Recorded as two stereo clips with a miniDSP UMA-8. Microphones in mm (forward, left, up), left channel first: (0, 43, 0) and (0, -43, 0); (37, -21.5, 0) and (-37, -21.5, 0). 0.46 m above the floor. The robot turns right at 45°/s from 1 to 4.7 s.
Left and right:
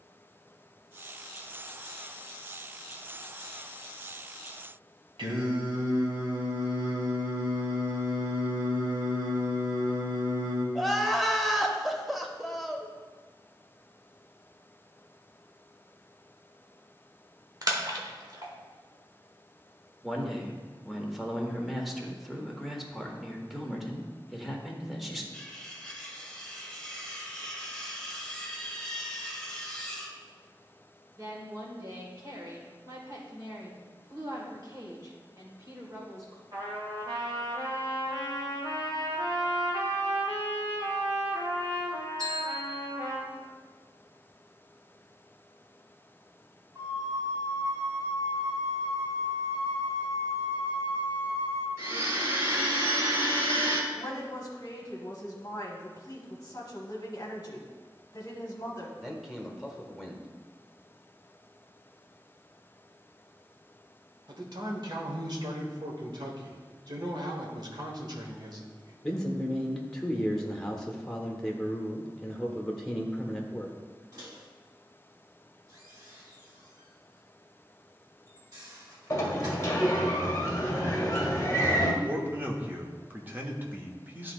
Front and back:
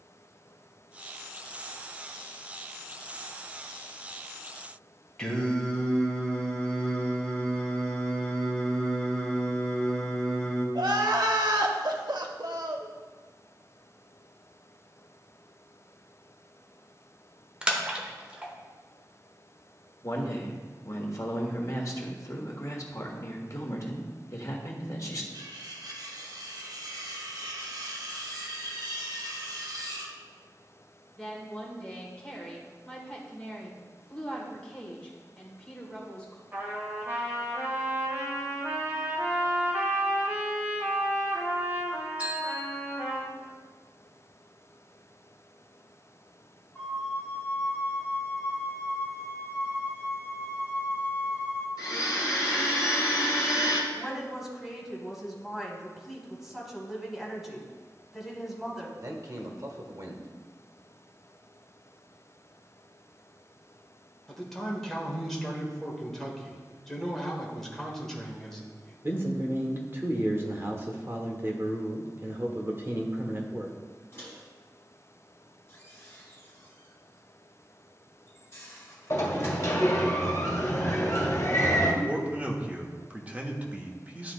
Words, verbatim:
One day, when following her master through a grass park near Gilmerton, it happened that she... Then one day, Carrie, my pet canary, flew out of her cage, and Peter Ruggles... When it was created, was his mind replete with such a living energy that in his mother... Then came a puff of wind. At the time Calhoun started for Kentucky, General Halleck was concentrating his... Vincent remained two years in the house of Father de Berulle in the hope of obtaining permanent work. Poor Pinocchio pretended to be peaceful.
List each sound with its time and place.
5.2 s singing: 80° right, 1.7 m
10.8 s crying: straight behind, 0.7 m
17.6 s a splash: 110° right, 1.0 m
20.0 s a man speaking: 5° right, 1.1 m
25.3 s cutlery clinking: 175° left, 1.3 m
31.2 s a woman speaking: 70° right, 1.7 m
36.5 s a trumpet: 120° right, 2 m
42.2 s a bell: 110° right, 2 m
46.8 s a flute: 50° right, 1.5 m
51.8 s a blender: 40° right, 2.5 m
53.9 s a woman speaking: 85° left, 1.1 m
59.0 s a man speaking: straight behind, 1.2 m
64.3 s a man speaking: 85° right, 1.3 m
69.0 s a man speaking: 170° left, 1.0 m
74.1 s a microwave: 55° right, 3 m
79.1 s a sliding door: 35° left, 1.4 m
82.0 s a man speaking: 130° right, 0.9 m